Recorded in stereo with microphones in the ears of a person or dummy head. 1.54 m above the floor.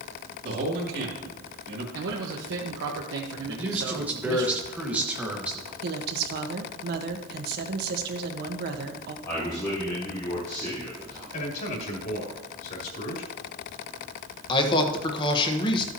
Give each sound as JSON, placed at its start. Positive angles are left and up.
{"t": 0.4, "sound": "a man speaking", "side_deg": -55, "distance_m": 3.0}
{"t": 1.9, "sound": "a man speaking", "side_deg": -75, "distance_m": 1.4}
{"t": 3.5, "sound": "a man speaking", "side_deg": -5, "distance_m": 1.8}
{"t": 5.8, "sound": "a woman speaking", "side_deg": -60, "distance_m": 1.5}
{"t": 9.2, "sound": "a man speaking", "side_deg": 15, "distance_m": 3.5}
{"t": 11.3, "sound": "a man speaking", "side_deg": 55, "distance_m": 3.5}
{"t": 14.5, "sound": "a man speaking", "side_deg": 30, "distance_m": 1.3}